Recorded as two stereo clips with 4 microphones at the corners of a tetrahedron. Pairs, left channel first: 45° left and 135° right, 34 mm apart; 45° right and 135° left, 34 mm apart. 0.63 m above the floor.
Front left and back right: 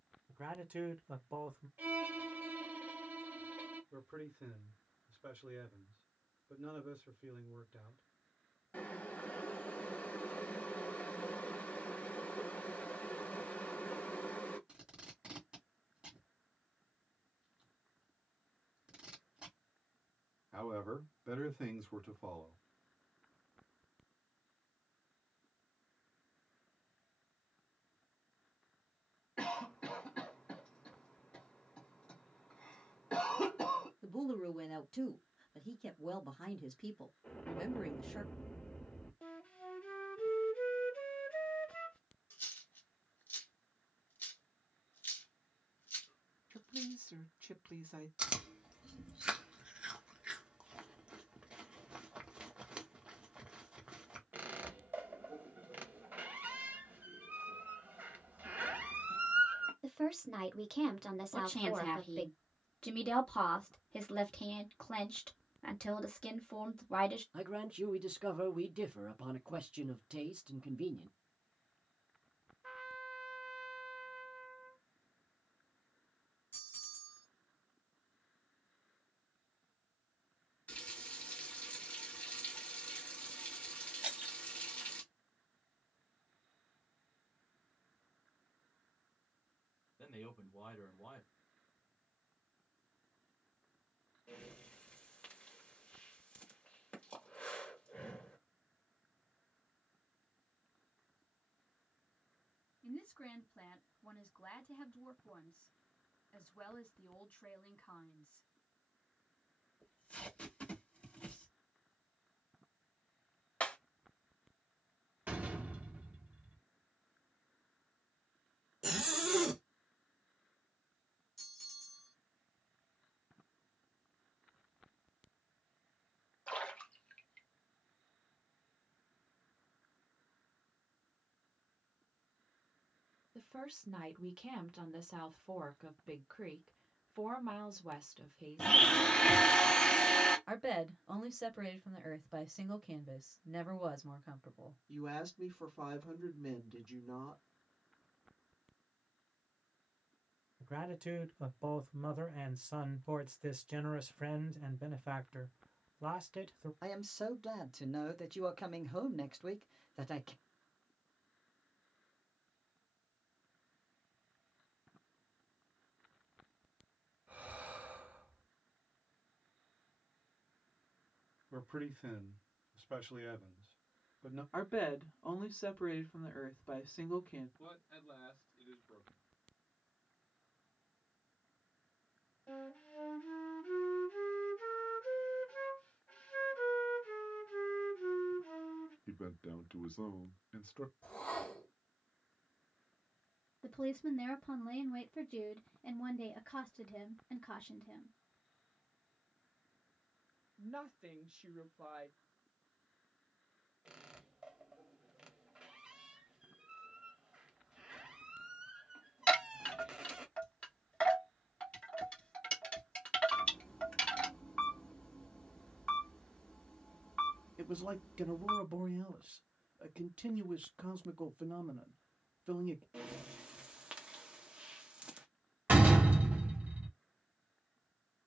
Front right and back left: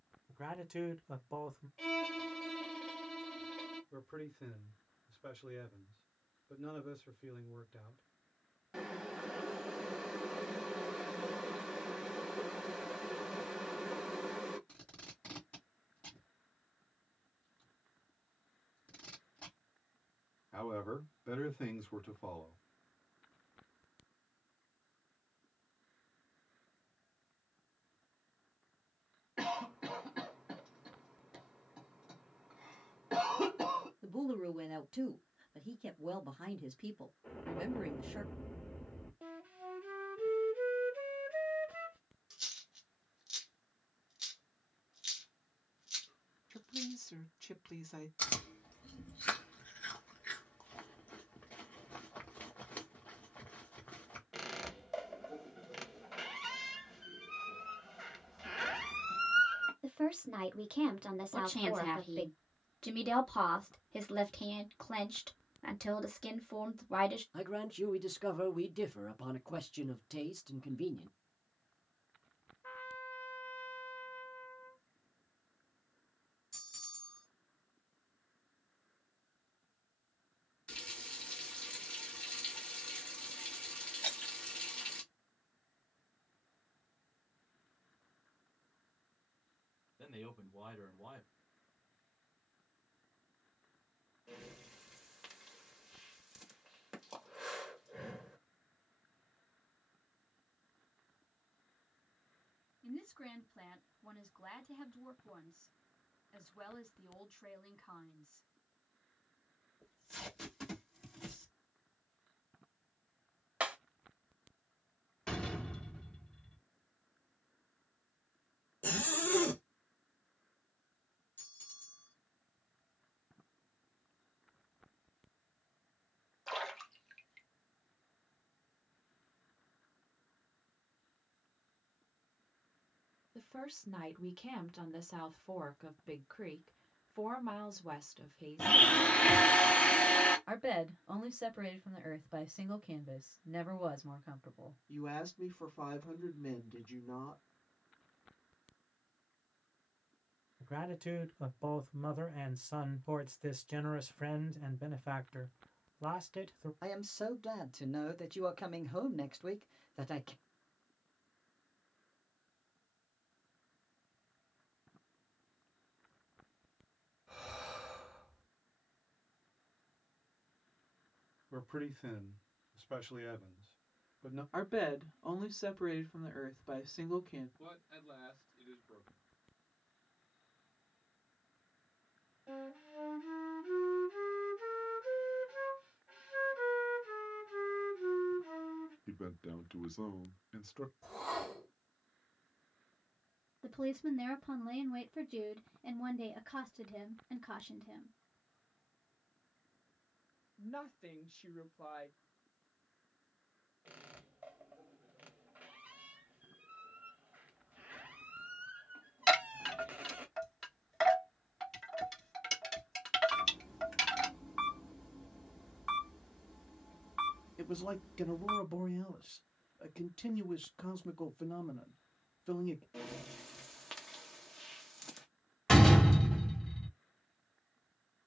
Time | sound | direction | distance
0.3 | a man speaking | 155° right | 0.8 m
1.8 | a violin | 125° right | 1.1 m
3.9 | a man speaking | 135° right | 1.1 m
8.7 | boiling | 65° left | 0.8 m
14.7 | tape being pulled | 80° right | 1.8 m
20.5 | a man speaking | 75° right | 1.0 m
29.4 | a cough | 80° left | 0.9 m
34.0 | a woman speaking | 105° left | 1.3 m
37.2 | an explosion | 5° left | 1.0 m
39.2 | a flute | 95° left | 0.5 m
42.3 | a dropped coin | 60° left | 0.7 m
46.5 | a woman speaking | 135° right | 0.8 m
48.2 | chewing | 75° right | 0.7 m
54.3 | a squeak | 135° right | 0.7 m
59.8 | a woman speaking | 160° left | 0.7 m
61.3 | a woman speaking | 15° left | 1.2 m
67.3 | a man speaking | 130° right | 0.6 m
72.6 | a trumpet | 55° right | 0.5 m
76.5 | a bell | 40° left | 1.1 m
80.7 | a running tap | 10° left | 1.0 m
84.0 | breaking glass | 80° right | 1.5 m
90.0 | a man speaking | 80° left | 1.3 m
94.3 | breathing | 55° left | 1.4 m
102.8 | a woman speaking | 20° left | 1.7 m
109.8 | tape being pulled | 40° left | 1.5 m
113.6 | breaking glass | 85° left | 0.9 m
115.3 | a door slam | 110° right | 1.0 m
118.8 | a zipper | 60° right | 0.9 m
121.4 | a bell | 35° right | 0.9 m
126.5 | a splash | 35° left | 0.6 m
133.3 | a woman speaking | 155° right | 1.0 m
138.6 | a blender | 10° right | 0.6 m
140.5 | a woman speaking | 150° left | 0.9 m
144.9 | a woman speaking | 65° right | 1.5 m
150.6 | a man speaking | straight behind | 0.7 m
156.8 | a man speaking | 165° left | 0.7 m
167.3 | breathing | 145° right | 0.9 m
171.5 | a man speaking | 160° right | 1.2 m
174.5 | a woman speaking | 25° left | 1.1 m
177.6 | a man speaking | 15° left | 1.2 m
182.5 | a flute | 80° left | 1.4 m
189.1 | a man speaking | 30° left | 0.7 m
191.0 | a whoosh | 50° left | 1.3 m
193.6 | a woman speaking | 80° left | 0.8 m
200.6 | a woman speaking | 90° right | 0.7 m
203.8 | a squeak | 165° left | 0.6 m
209.3 | a chime | 30° left | 1.5 m
213.3 | a camera shutter | 45° left | 1.3 m
217.6 | a man speaking | 100° right | 0.9 m
222.9 | breathing | 115° right | 0.8 m
225.7 | a door slam | 115° right | 1.2 m